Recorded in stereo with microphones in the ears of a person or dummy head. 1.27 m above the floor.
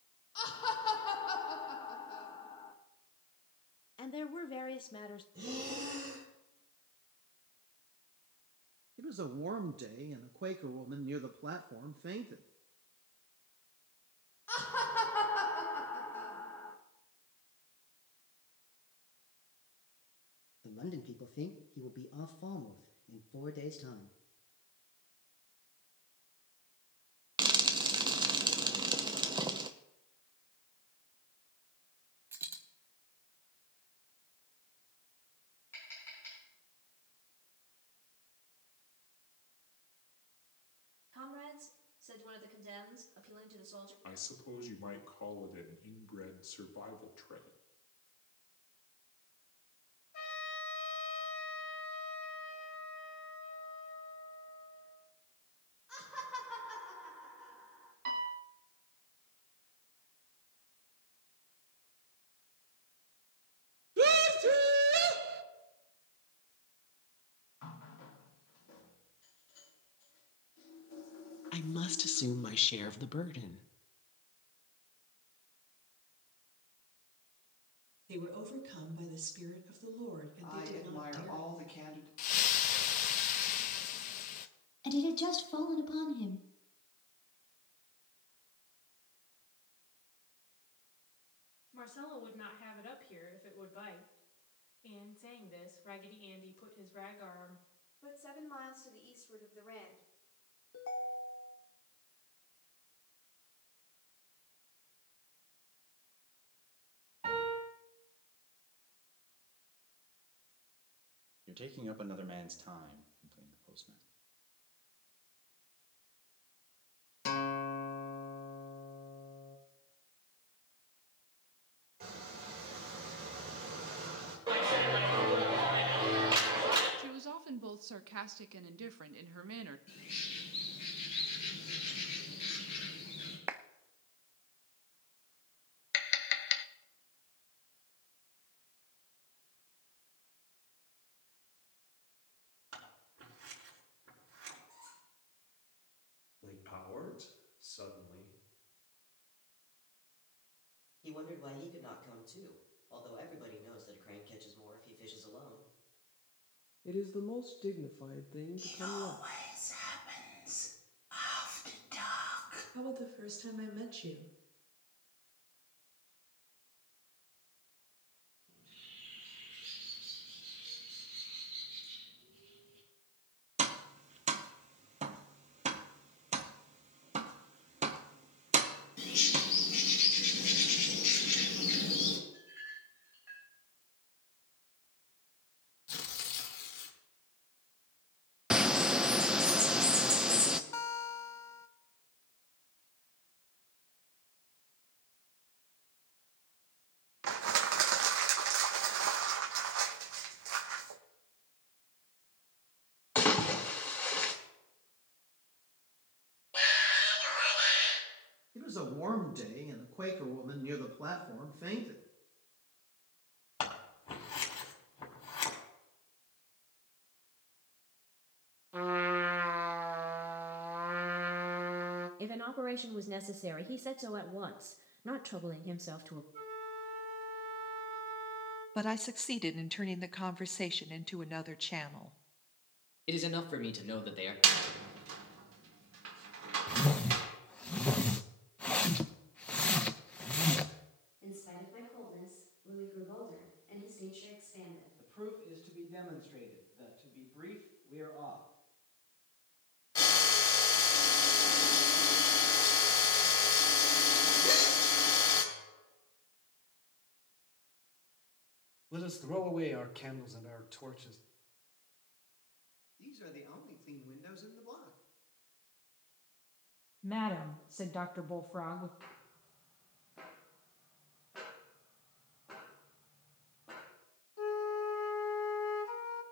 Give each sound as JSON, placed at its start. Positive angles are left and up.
{"t": 0.3, "sound": "laughter", "side_deg": 25, "distance_m": 2.0}
{"t": 4.0, "sound": "a woman speaking", "side_deg": 25, "distance_m": 0.8}
{"t": 5.3, "sound": "breathing", "side_deg": -20, "distance_m": 5.5}
{"t": 9.0, "sound": "a man speaking", "side_deg": -50, "distance_m": 0.6}
{"t": 14.5, "sound": "laughter", "side_deg": 15, "distance_m": 1.8}
{"t": 20.6, "sound": "a man speaking", "side_deg": 55, "distance_m": 1.0}
{"t": 27.4, "sound": "frying", "side_deg": -20, "distance_m": 0.7}
{"t": 32.3, "sound": "a dropped coin", "side_deg": -15, "distance_m": 1.4}
{"t": 35.7, "sound": "tapping", "side_deg": 15, "distance_m": 7.0}
{"t": 41.1, "sound": "a woman speaking", "side_deg": -90, "distance_m": 2.5}
{"t": 44.0, "sound": "a man speaking", "side_deg": 80, "distance_m": 3.0}
{"t": 50.1, "sound": "a trumpet", "side_deg": 50, "distance_m": 3.0}
{"t": 55.9, "sound": "laughter", "side_deg": 0, "distance_m": 4.0}
{"t": 58.0, "sound": "a piano", "side_deg": -50, "distance_m": 2.5}
{"t": 64.0, "sound": "a scream", "side_deg": -55, "distance_m": 1.0}
{"t": 67.6, "sound": "a running tap", "side_deg": 75, "distance_m": 2.0}
{"t": 71.5, "sound": "a woman speaking", "side_deg": 35, "distance_m": 0.8}
{"t": 78.1, "sound": "a woman speaking", "side_deg": -70, "distance_m": 3.5}
{"t": 80.4, "sound": "a woman speaking", "side_deg": 35, "distance_m": 7.0}
{"t": 82.2, "sound": "a splash", "side_deg": 45, "distance_m": 0.8}
{"t": 84.8, "sound": "a woman speaking", "side_deg": 30, "distance_m": 2.5}
{"t": 91.7, "sound": "a woman speaking", "side_deg": 50, "distance_m": 3.5}
{"t": 98.0, "sound": "a woman speaking", "side_deg": 15, "distance_m": 4.0}
{"t": 100.7, "sound": "a ringtone", "side_deg": 75, "distance_m": 1.9}
{"t": 107.2, "sound": "a piano", "side_deg": -35, "distance_m": 5.5}
{"t": 111.5, "sound": "a man speaking", "side_deg": -30, "distance_m": 1.2}
{"t": 117.2, "sound": "a guitar", "side_deg": 55, "distance_m": 2.0}
{"t": 122.0, "sound": "a squeak", "side_deg": -45, "distance_m": 3.5}
{"t": 124.5, "sound": "a clap", "side_deg": -25, "distance_m": 4.0}
{"t": 127.0, "sound": "a woman speaking", "side_deg": -80, "distance_m": 0.9}
{"t": 129.9, "sound": "a bird", "side_deg": 40, "distance_m": 4.0}
{"t": 133.5, "sound": "a clap", "side_deg": -10, "distance_m": 0.5}
{"t": 135.9, "sound": "tapping", "side_deg": 55, "distance_m": 0.6}
{"t": 142.7, "sound": "scissors", "side_deg": -85, "distance_m": 4.5}
{"t": 144.7, "sound": "a squeak", "side_deg": -15, "distance_m": 5.0}
{"t": 146.4, "sound": "a man speaking", "side_deg": 60, "distance_m": 4.5}
{"t": 151.0, "sound": "a man speaking", "side_deg": 25, "distance_m": 5.0}
{"t": 156.8, "sound": "a woman speaking", "side_deg": 25, "distance_m": 0.9}
{"t": 158.6, "sound": "whispering", "side_deg": 10, "distance_m": 6.0}
{"t": 162.7, "sound": "a woman speaking", "side_deg": -75, "distance_m": 4.5}
{"t": 168.5, "sound": "a bird", "side_deg": -35, "distance_m": 5.5}
{"t": 173.6, "sound": "tapping", "side_deg": -35, "distance_m": 0.8}
{"t": 179.0, "sound": "a bird", "side_deg": 50, "distance_m": 4.5}
{"t": 182.3, "sound": "a clink", "side_deg": -10, "distance_m": 4.0}
{"t": 185.9, "sound": "tearing paper", "side_deg": 55, "distance_m": 2.0}
{"t": 188.5, "sound": "a bird", "side_deg": -5, "distance_m": 0.7}
{"t": 190.7, "sound": "a guitar", "side_deg": 15, "distance_m": 0.5}
{"t": 197.2, "sound": "crushing", "side_deg": -70, "distance_m": 0.8}
{"t": 203.2, "sound": "a splash", "side_deg": 15, "distance_m": 2.0}
{"t": 206.5, "sound": "a shout", "side_deg": 10, "distance_m": 4.5}
{"t": 208.6, "sound": "a man speaking", "side_deg": -15, "distance_m": 1.9}
{"t": 213.6, "sound": "scissors", "side_deg": 30, "distance_m": 2.5}
{"t": 218.7, "sound": "a trumpet", "side_deg": -10, "distance_m": 0.9}
{"t": 222.2, "sound": "a woman speaking", "side_deg": -15, "distance_m": 0.9}
{"t": 226.3, "sound": "a flute", "side_deg": -40, "distance_m": 1.3}
{"t": 228.8, "sound": "a woman speaking", "side_deg": 0, "distance_m": 0.6}
{"t": 233.1, "sound": "a man speaking", "side_deg": 35, "distance_m": 1.8}
{"t": 234.4, "sound": "a door slam", "side_deg": -75, "distance_m": 2.5}
{"t": 236.7, "sound": "a whoosh", "side_deg": 5, "distance_m": 0.6}
{"t": 241.2, "sound": "a woman speaking", "side_deg": 45, "distance_m": 6.0}
{"t": 245.0, "sound": "a man speaking", "side_deg": -10, "distance_m": 6.5}
{"t": 249.9, "sound": "a drill", "side_deg": 25, "distance_m": 2.5}
{"t": 254.4, "sound": "a gasp", "side_deg": 45, "distance_m": 3.0}
{"t": 258.9, "sound": "a man speaking", "side_deg": 5, "distance_m": 1.9}
{"t": 263.0, "sound": "a man speaking", "side_deg": 85, "distance_m": 3.0}
{"t": 267.0, "sound": "a woman speaking", "side_deg": 10, "distance_m": 0.9}
{"t": 269.0, "sound": "footsteps", "side_deg": 0, "distance_m": 4.5}
{"t": 274.4, "sound": "a flute", "side_deg": 70, "distance_m": 1.5}